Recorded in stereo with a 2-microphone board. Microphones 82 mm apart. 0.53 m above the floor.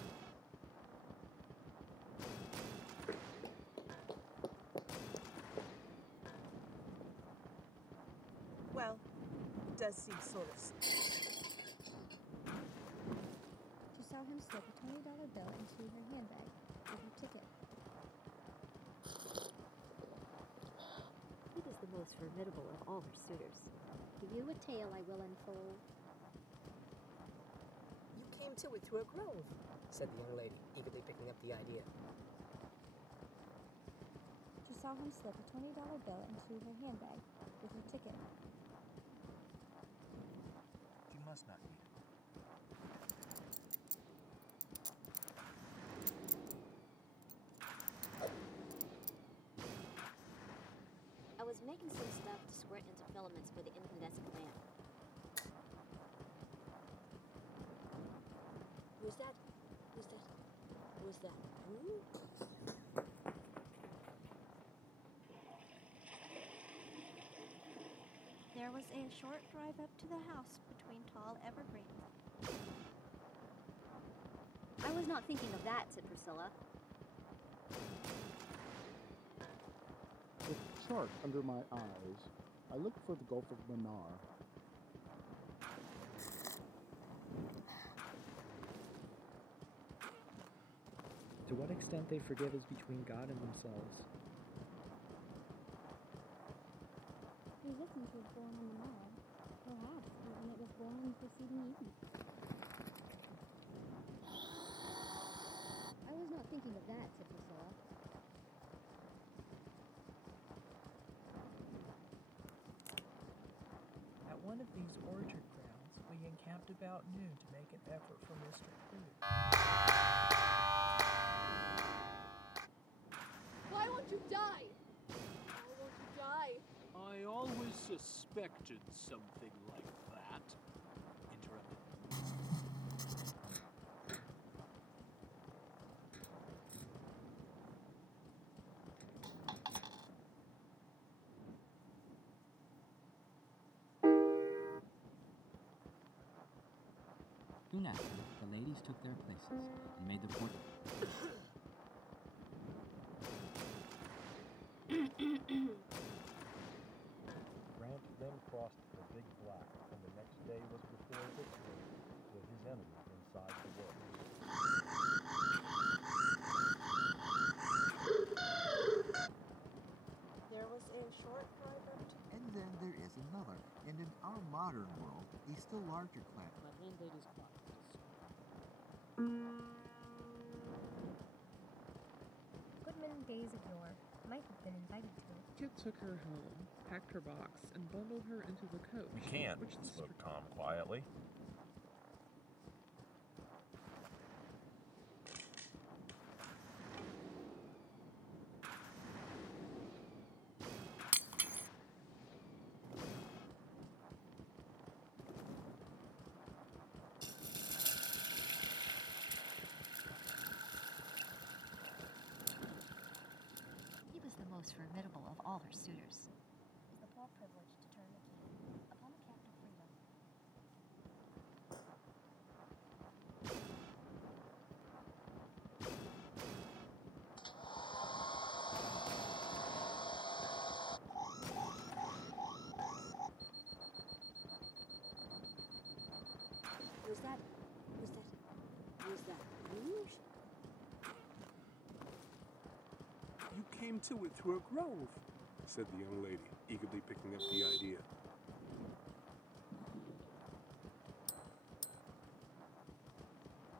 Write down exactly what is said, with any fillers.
Well, does seem sort of... She saw him slip a twenty dollar bill into her handbag with her ticket. He was the most formidable of all her suitors. Give you a tale I will unfold. You came to it through a grove, said the young lady, eagerly picking up the idea. She saw him slip a twenty dollar bill into her handbag with her ticket. You must not eat it. I was making some stuff to squirt into filaments for the incandescent lamp. Was that... Was that... Was that... Who? There was a short drive up to the house between tall evergreens. I was not thinking of that, said Priscilla. With the chart under my eyes, I looked for the Gulf of Manaar. To what extent they forgive is between God and themselves. Resistance was born on the morrow, perhaps even it was born in the preceding evening. I was not thinking of that, said Priscilla. At one of these orchard grounds, we encamped about noon to make an effort for Mister Food. Why won't you die? Why won't you die? I always suspected something like that. Interrupted. Soon after, the ladies took their places and made the port. Grant then crossed the Big Black, and the next day was before Vicksburg, with his enemy inside the works. There was a short drive up to... And then there is another, and in our modern world, a still larger class. My landlady's clock. Goodman days of yore might have been invited to it. Kit took her home, packed her box, and bundled her into the coach. We can't, which spoke Tom quietly. Most formidable of all her suitors. Is the poor privilege to turn the key upon the captive freedom? Was that, was that, was that rouge? You came to it through a grove, said the young lady, eagerly picking up the idea.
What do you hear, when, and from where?
3.1 s running footsteps: 25° left (ahead or behind); by 7.1 s 55° left (ahead or behind)
8.7 s a woman speaking: 35° right (ahead or behind)
10.8 s breaking glass: 65° left (ahead or behind)
13.9 s a woman speaking: 45° left (ahead or behind)
19.0 s a gasp: 80° right
21.6 s a woman speaking: 25° left (ahead or behind)
24.2 s a woman speaking: 40° right (ahead or behind)
28.2 s a man speaking: 50° left (ahead or behind)
34.6 s a woman speaking: 40° right (ahead or behind)
41.1 s a man speaking: 35° left (ahead or behind)
43.1 s a clink: 55° right (ahead or behind)
48.2 s a whoosh: 65° left (ahead or behind)
51.4 s a woman speaking: 15° left (ahead or behind)
55.4 s a finger snap: 50° left (ahead or behind)
59.0 s a woman speaking: 65° left (ahead or behind)
62.1 s running footsteps: 45° left (ahead or behind); by 65.1 s 10° left (ahead or behind)
65.2 s a toilet flushing: 15° right (ahead or behind)
68.5 s a woman speaking: 5° left (ahead or behind)
74.8 s a woman speaking: 30° left (ahead or behind)
80.5 s a man speaking: 55° right (ahead or behind)
86.2 s a gasp: 40° left (ahead or behind)
91.5 s a man speaking: 20° left (ahead or behind)
97.6 s a woman speaking: 75° left (ahead or behind)
102.0 s crumpling: 40° left (ahead or behind)
104.2 s a blender: 65° right (ahead or behind)
106.0 s a woman speaking: 45° right (ahead or behind)
112.5 s a pop: 35° left (ahead or behind)
114.3 s a woman speaking: 25° right (ahead or behind)
119.2 s a clap: 45° right (ahead or behind)
123.7 s a shout: 60° right (ahead or behind)
126.9 s a man speaking: 15° left (ahead or behind)
132.1 s writing: 60° left (ahead or behind)
133.4 s a cupboard door: 15° left (ahead or behind)
139.2 s a dropped coin: 60° right (ahead or behind)
144.0 s a piano: 55° right (ahead or behind)
147.7 s a man speaking: 80° left
149.5 s a piano: 35° left (ahead or behind)
151.0 s a cough: 55° right (ahead or behind)
154.9 s throat clearing: 5° left (ahead or behind)
157.8 s a man speaking: 15° left (ahead or behind)
164.4 s an alarm: 5° right (ahead or behind)
170.5 s a woman speaking: 60° left (ahead or behind)
172.3 s a man speaking: 45° right (ahead or behind)
176.6 s a man speaking: 80° left
179.2 s a piano: 25° left (ahead or behind)
182.8 s a woman speaking: 30° left (ahead or behind)
185.6 s a woman speaking: 10° right (ahead or behind)
189.1 s a man speaking: 25° right (ahead or behind)
195.2 s crushing: 25° right (ahead or behind)
201.1 s breaking glass: 25° right (ahead or behind)
207.2 s frying: 70° right (ahead or behind)
214.1 s a woman speaking: 15° right (ahead or behind)
216.9 s a woman speaking: 15° left (ahead or behind)
221.7 s a gunshot: 60° left (ahead or behind)
227.4 s a hair dryer: 80° left
231.1 s an alarm: 50° left (ahead or behind)
233.4 s an alarm clock: 40° left (ahead or behind)
237.0 s a woman speaking: 40° right (ahead or behind)
243.5 s a man speaking: 30° left (ahead or behind)
247.4 s a car horn: 85° left
249.7 s a drawer: 70° left (ahead or behind)
251.3 s a bell: 55° left (ahead or behind)